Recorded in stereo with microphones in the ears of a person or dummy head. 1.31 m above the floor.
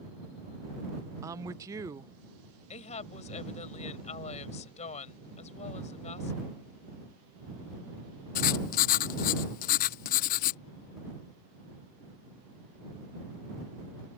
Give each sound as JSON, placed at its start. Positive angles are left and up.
{"t": 1.2, "sound": "a woman speaking", "side_deg": -15}
{"t": 2.7, "sound": "a woman speaking", "side_deg": 35}
{"t": 8.3, "sound": "writing", "side_deg": 45}